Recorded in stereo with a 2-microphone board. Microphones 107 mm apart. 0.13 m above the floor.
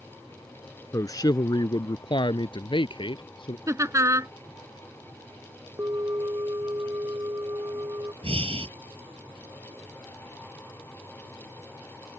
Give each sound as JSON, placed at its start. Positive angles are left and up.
{"t": 0.9, "sound": "a man speaking", "side_deg": 35}
{"t": 3.7, "sound": "laughter", "side_deg": -30}
{"t": 5.8, "sound": "a bell", "side_deg": -30}
{"t": 8.2, "sound": "breathing", "side_deg": -60}